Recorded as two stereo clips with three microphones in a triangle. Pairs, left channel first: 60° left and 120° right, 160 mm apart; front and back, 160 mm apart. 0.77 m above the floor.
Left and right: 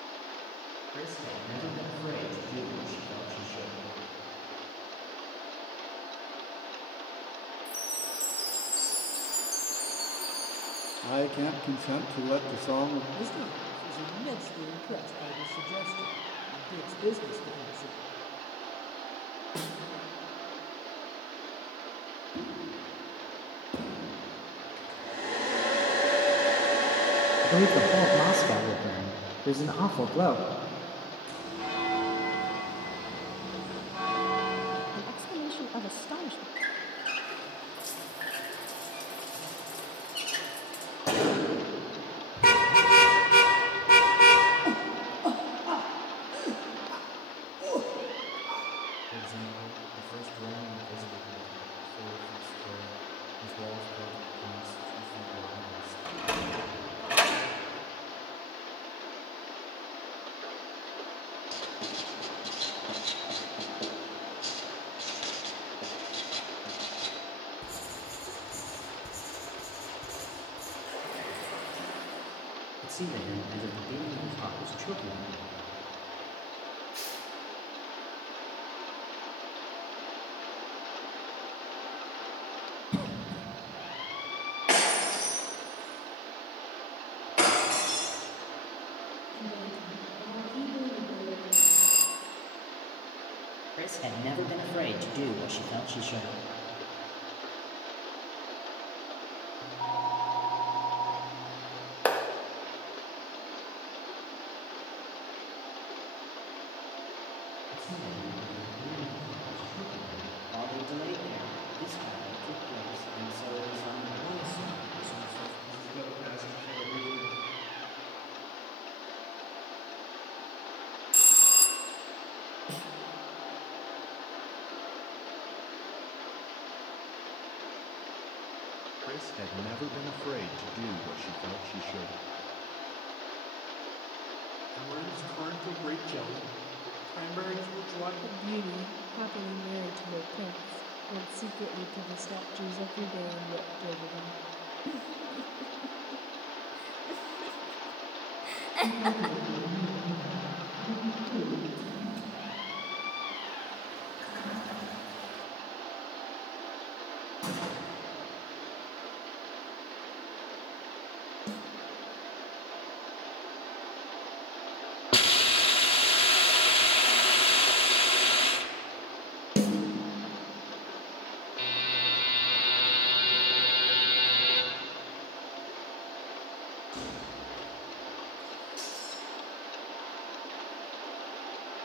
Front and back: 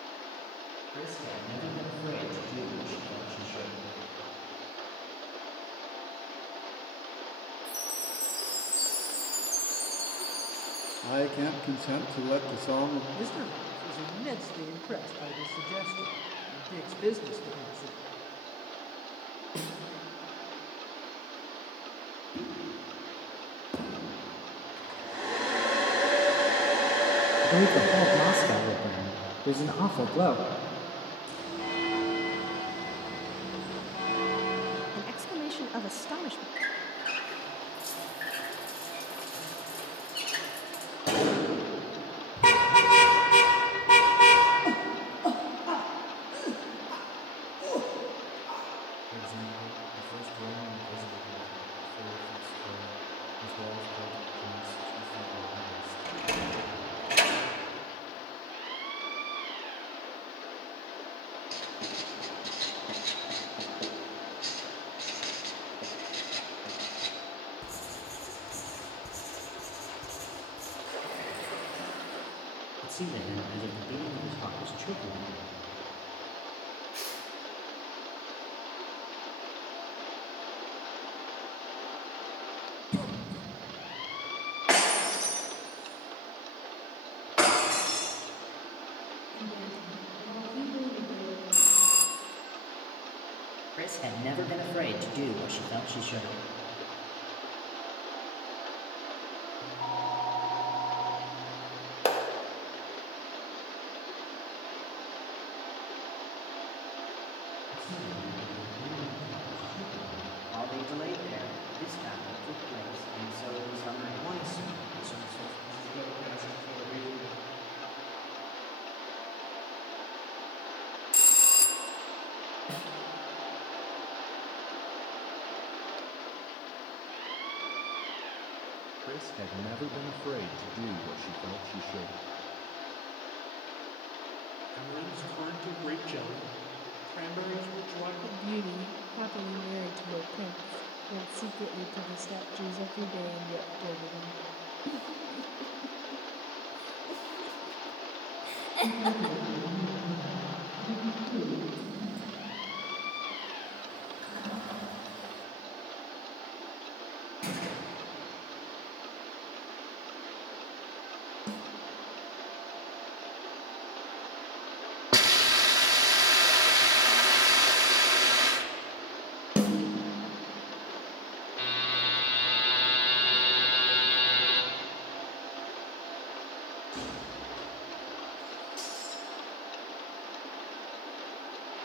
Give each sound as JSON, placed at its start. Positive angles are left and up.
{"t": 0.9, "sound": "a man speaking", "azimuth_deg": -10, "distance_m": 7.0}
{"t": 7.7, "sound": "a chime", "azimuth_deg": 10, "distance_m": 7.0}
{"t": 11.0, "sound": "a man speaking", "azimuth_deg": 20, "distance_m": 0.8}
{"t": 13.2, "sound": "a woman speaking", "azimuth_deg": 80, "distance_m": 1.1}
{"t": 19.6, "sound": "a snare drum", "azimuth_deg": 150, "distance_m": 1.7}
{"t": 22.3, "sound": "a pop", "azimuth_deg": -90, "distance_m": 8.0}
{"t": 24.8, "sound": "a hair dryer", "azimuth_deg": -95, "distance_m": 6.0}
{"t": 27.4, "sound": "a man speaking", "azimuth_deg": 10, "distance_m": 0.9}
{"t": 31.3, "sound": "a bell", "azimuth_deg": -40, "distance_m": 5.5}
{"t": 35.0, "sound": "a woman speaking", "azimuth_deg": 90, "distance_m": 0.6}
{"t": 36.5, "sound": "a squeak", "azimuth_deg": 25, "distance_m": 1.4}
{"t": 41.1, "sound": "a gunshot", "azimuth_deg": -10, "distance_m": 8.0}
{"t": 42.4, "sound": "a car horn", "azimuth_deg": 35, "distance_m": 3.5}
{"t": 44.6, "sound": "a shout", "azimuth_deg": -55, "distance_m": 1.2}
{"t": 49.1, "sound": "a man speaking", "azimuth_deg": 125, "distance_m": 2.0}
{"t": 56.0, "sound": "a sliding door", "azimuth_deg": 160, "distance_m": 2.5}
{"t": 61.5, "sound": "writing", "azimuth_deg": -165, "distance_m": 1.6}
{"t": 67.6, "sound": "writing", "azimuth_deg": 40, "distance_m": 3.5}
{"t": 70.8, "sound": "a splash", "azimuth_deg": -10, "distance_m": 6.0}
{"t": 72.8, "sound": "a man speaking", "azimuth_deg": -50, "distance_m": 1.9}
{"t": 76.9, "sound": "tearing paper", "azimuth_deg": 15, "distance_m": 6.0}
{"t": 82.9, "sound": "a cough", "azimuth_deg": -50, "distance_m": 1.0}
{"t": 84.7, "sound": "breaking glass", "azimuth_deg": -85, "distance_m": 8.5}
{"t": 89.3, "sound": "a woman speaking", "azimuth_deg": 10, "distance_m": 3.0}
{"t": 91.5, "sound": "a bell", "azimuth_deg": 75, "distance_m": 0.7}
{"t": 93.8, "sound": "a man speaking", "azimuth_deg": 20, "distance_m": 1.7}
{"t": 99.6, "sound": "a phone ringing", "azimuth_deg": 20, "distance_m": 1.4}
{"t": 102.0, "sound": "a clap", "azimuth_deg": -15, "distance_m": 1.0}
{"t": 107.7, "sound": "a man speaking", "azimuth_deg": -30, "distance_m": 7.0}
{"t": 110.5, "sound": "a man speaking", "azimuth_deg": -80, "distance_m": 2.0}
{"t": 114.2, "sound": "a man speaking", "azimuth_deg": 85, "distance_m": 1.8}
{"t": 115.7, "sound": "a man speaking", "azimuth_deg": -5, "distance_m": 6.0}
{"t": 121.1, "sound": "a bell", "azimuth_deg": 5, "distance_m": 1.0}
{"t": 122.7, "sound": "a snare drum", "azimuth_deg": -80, "distance_m": 1.0}
{"t": 129.0, "sound": "a man speaking", "azimuth_deg": 155, "distance_m": 0.6}
{"t": 134.7, "sound": "a man speaking", "azimuth_deg": -5, "distance_m": 1.5}
{"t": 138.2, "sound": "a woman speaking", "azimuth_deg": -150, "distance_m": 0.6}
{"t": 144.9, "sound": "a giggle", "azimuth_deg": -35, "distance_m": 0.8}
{"t": 148.8, "sound": "a woman speaking", "azimuth_deg": -20, "distance_m": 5.5}
{"t": 151.8, "sound": "a toilet flushing", "azimuth_deg": -120, "distance_m": 2.5}
{"t": 157.4, "sound": "a gunshot", "azimuth_deg": 175, "distance_m": 2.0}
{"t": 161.5, "sound": "a snare drum", "azimuth_deg": -170, "distance_m": 0.8}
{"t": 165.1, "sound": "a hiss", "azimuth_deg": 110, "distance_m": 0.8}
{"t": 169.6, "sound": "a snare drum", "azimuth_deg": -100, "distance_m": 1.2}
{"t": 171.6, "sound": "a buzzer", "azimuth_deg": 75, "distance_m": 2.0}
{"t": 176.9, "sound": "keys jangling", "azimuth_deg": -60, "distance_m": 7.5}